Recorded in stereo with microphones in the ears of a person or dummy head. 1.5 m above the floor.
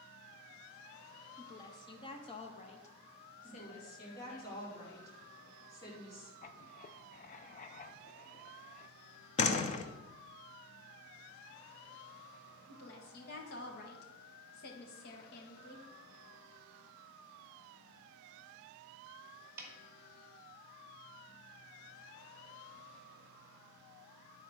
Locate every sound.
1.4 s a woman speaking: 20° left (ahead or behind), 1.2 m; by 4.4 s 50° left (ahead or behind), 3 m
3.4 s a woman speaking: 25° left (ahead or behind), 5 m
6.4 s writing: 50° left (ahead or behind), 0.6 m
9.4 s a door slam: 35° left (ahead or behind), 0.7 m
12.7 s a woman speaking: 60° left (ahead or behind), 2 m
19.6 s a snare drum: 10° right (ahead or behind), 2.5 m